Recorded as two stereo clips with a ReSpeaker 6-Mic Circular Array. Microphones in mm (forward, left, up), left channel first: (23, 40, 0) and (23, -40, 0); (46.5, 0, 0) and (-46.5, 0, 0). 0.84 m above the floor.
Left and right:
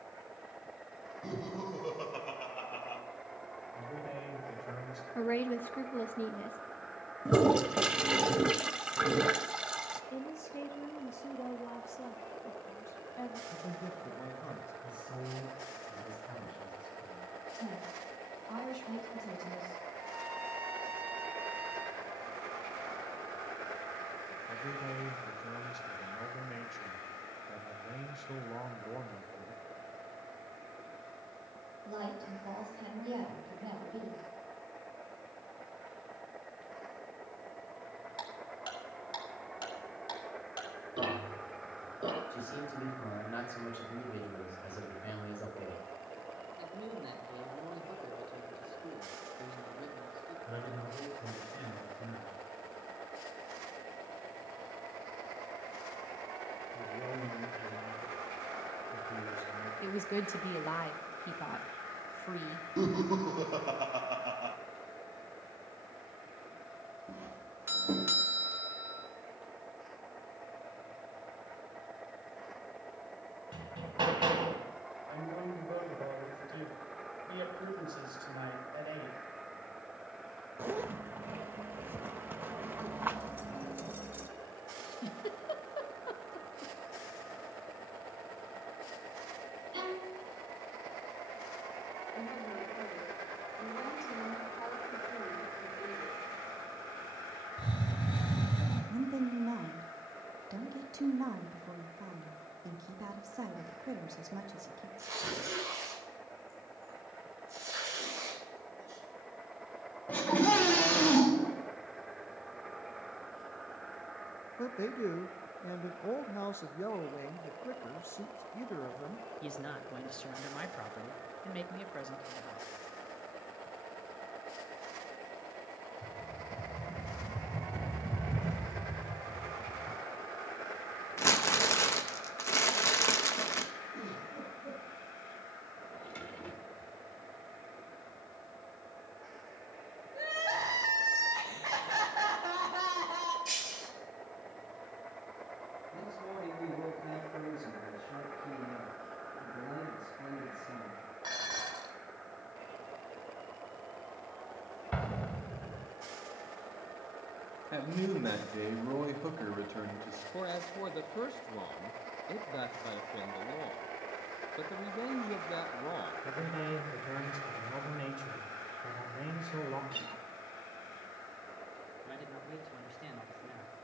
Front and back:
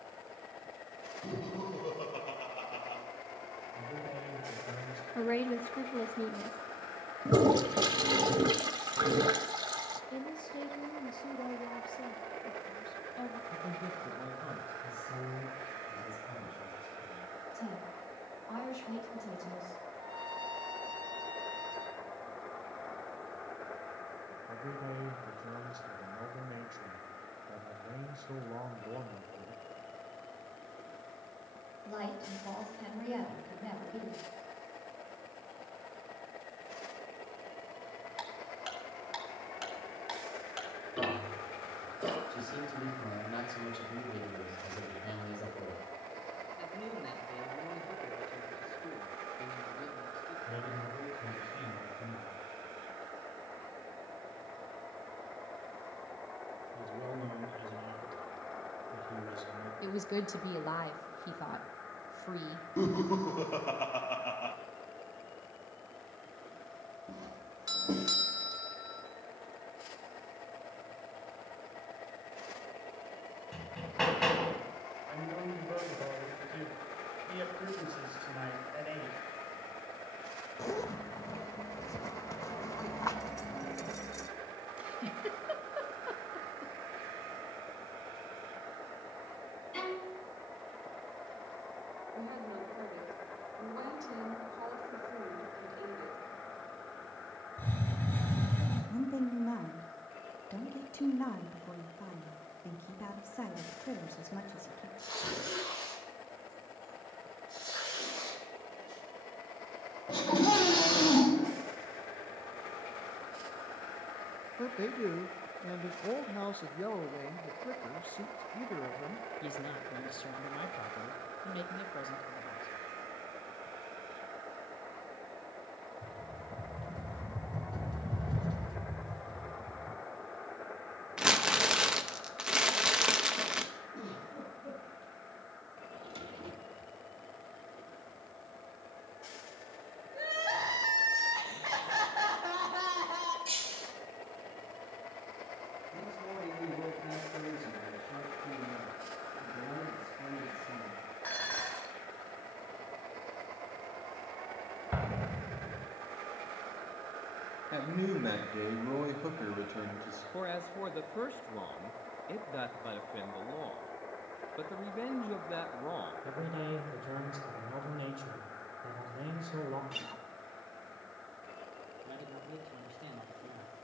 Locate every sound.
1.2 s laughter: 10° right, 4 m; by 3.0 s 35° left, 2 m
3.7 s a man speaking: 5° right, 5 m
5.2 s a woman speaking: 50° left, 0.7 m
7.2 s a toilet flushing: 170° right, 0.8 m
10.1 s a woman speaking: 35° left, 0.7 m
13.5 s a man speaking: 125° left, 1.2 m
14.8 s a man speaking: 15° right, 6.5 m
17.5 s a woman speaking: 55° right, 7 m
20.0 s a trumpet: 155° right, 3 m
24.5 s a man speaking: straight behind, 1.0 m
31.9 s a woman speaking: 80° right, 5 m
38.2 s ticking: 95° left, 3 m
41.0 s ticking: 80° right, 3.5 m
42.3 s a man speaking: 25° left, 4 m
46.6 s a man speaking: 80° right, 1.5 m
50.5 s a man speaking: 30° right, 8.5 m
56.7 s a man speaking: 150° right, 2 m
59.8 s a woman speaking: 35° left, 0.8 m
62.8 s laughter: 65° right, 1.3 m
67.1 s a doorbell: 145° right, 1.3 m
73.5 s hammering: 85° right, 2.0 m
75.1 s a man speaking: 105° right, 3.5 m
80.6 s a zipper: 40° right, 0.7 m
84.8 s a giggle: 105° left, 0.7 m
89.7 s a violin: 80° right, 2.5 m
92.1 s a woman speaking: 135° left, 2.5 m
97.6 s a hiss: 70° left, 5 m
98.9 s a woman speaking: 60° right, 1.2 m
105.0 s tearing paper: 40° right, 4.5 m
110.1 s a scream: 25° left, 2 m
114.6 s a man speaking: 60° left, 0.5 m
119.4 s a man speaking: 10° left, 0.8 m
126.0 s a rattle: 145° left, 3 m
131.2 s crumpling: 105° left, 0.9 m
133.9 s a giggle: 40° right, 7 m
135.9 s a drawer: 160° left, 1.3 m
140.1 s crying: 130° right, 2.5 m
143.4 s breaking glass: straight behind, 3.5 m
145.9 s a man speaking: 60° right, 6.5 m
151.2 s dishes clattering: 70° right, 1.8 m
154.9 s an explosion: 145° left, 0.7 m
157.7 s a man speaking: 130° right, 1.3 m
160.3 s a man speaking: 70° left, 0.7 m
166.2 s a man speaking: 165° right, 2.5 m
169.9 s a guitar: 95° right, 0.7 m
172.0 s a man speaking: 175° left, 1.4 m